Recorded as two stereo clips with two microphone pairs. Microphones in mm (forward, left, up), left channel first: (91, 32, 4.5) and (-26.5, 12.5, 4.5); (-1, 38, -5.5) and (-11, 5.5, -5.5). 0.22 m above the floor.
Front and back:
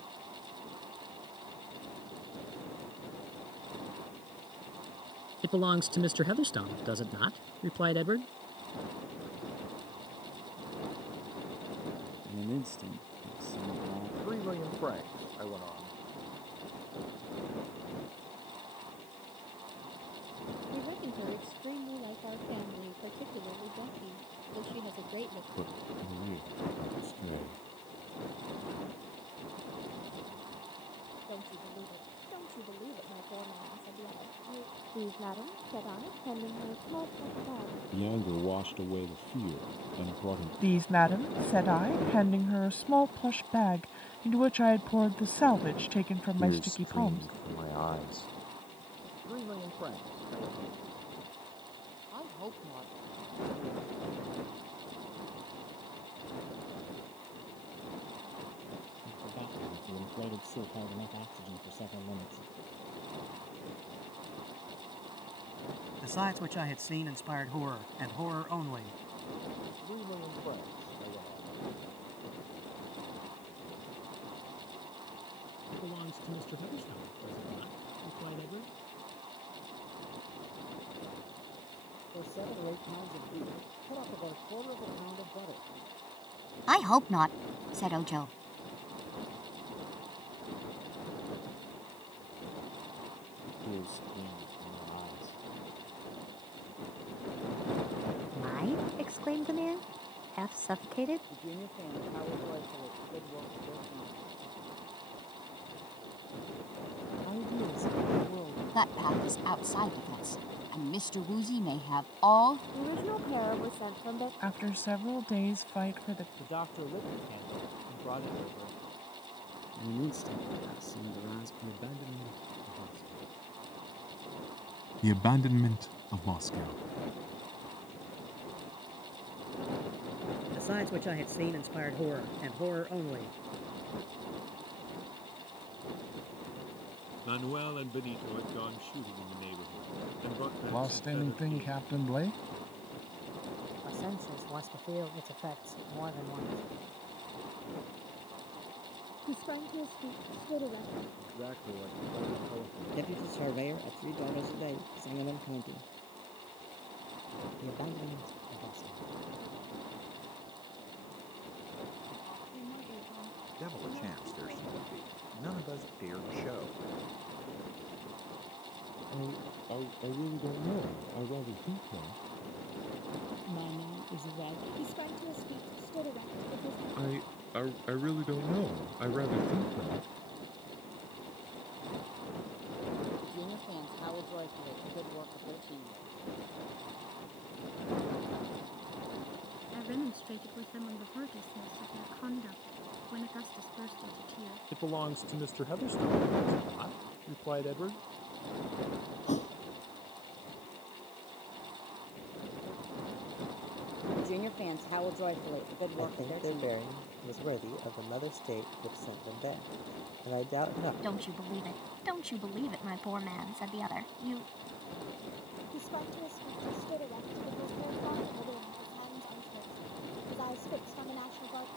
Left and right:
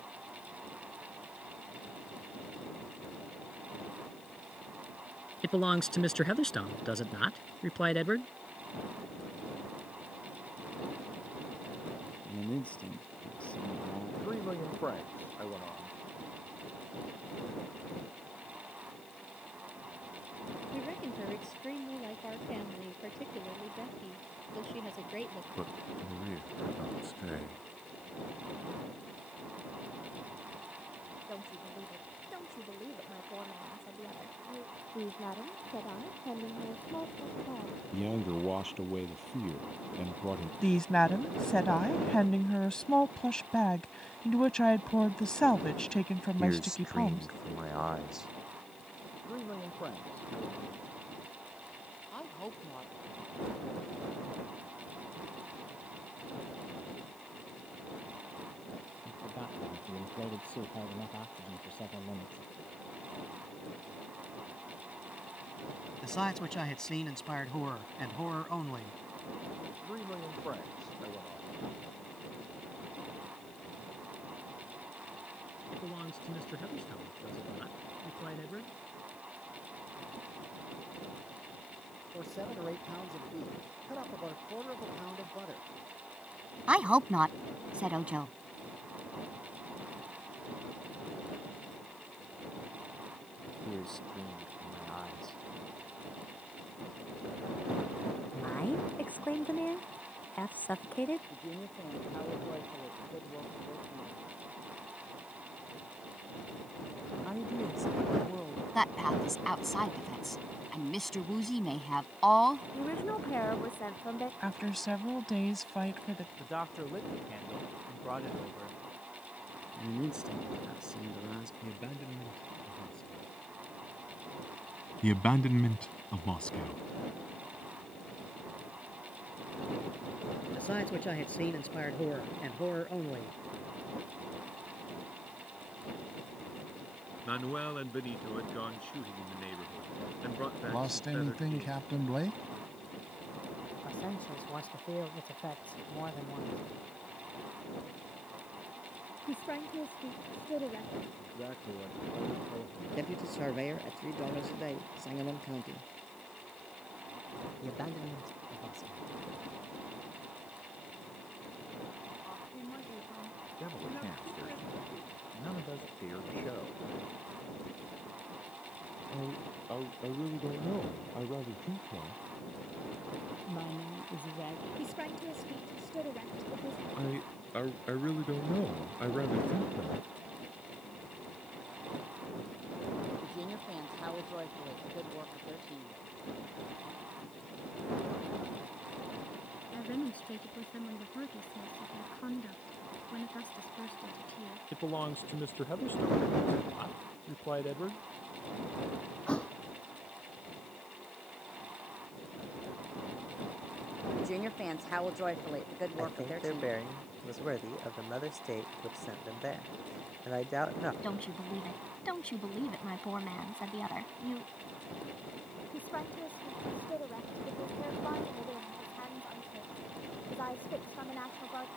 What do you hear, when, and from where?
5.4 s a man speaking: 145° left
12.2 s a man speaking: 120° left
14.2 s a man speaking: 80° left
20.7 s a woman speaking: 145° left
25.6 s a man speaking: 15° right
31.3 s a woman speaking: 35° right
34.9 s a woman speaking: 85° left
37.9 s a man speaking: 25° right
40.6 s a woman speaking: 60° left
46.4 s a man speaking: 35° right
49.2 s a man speaking: 110° left
52.1 s a woman speaking: 135° left
59.0 s a man speaking: 20° left
66.0 s a man speaking: 130° left
69.8 s a man speaking: 10° right
75.7 s a man speaking: 15° left
82.1 s a man speaking: 20° right
86.7 s a woman speaking: 85° right
93.7 s a man speaking: straight ahead
98.3 s a woman speaking: 110° left
101.3 s a woman speaking: 85° left
107.2 s a woman speaking: 20° right
108.8 s a woman speaking: 5° right
112.7 s a woman speaking: 55° left
114.4 s a woman speaking: 5° left
116.4 s a man speaking: 30° right
119.8 s a man speaking: 45° right
121.6 s a man speaking: 140° left
125.0 s a man speaking: 40° left
130.6 s a man speaking: 115° left
137.2 s a man speaking: 25° left
140.7 s a man speaking: 45° right
143.8 s a man speaking: 120° left
149.3 s a woman speaking: 55° left
151.2 s a man speaking: 115° left
153.0 s a man speaking: 10° right
157.6 s a man speaking: 15° right
162.2 s a woman speaking: 40° left
163.6 s a man speaking: 100° left
169.1 s a man speaking: 10° right
173.5 s a woman speaking: 45° left
174.8 s a woman speaking: 30° right
177.0 s a man speaking: 110° left
183.2 s a woman speaking: 40° right
189.7 s a woman speaking: 110° left
194.7 s a man speaking: 75° left
199.3 s a thud: 15° left
204.2 s a woman speaking: 20° right
206.0 s a man speaking: 20° right
211.0 s a woman speaking: 105° left
215.7 s a woman speaking: 45° left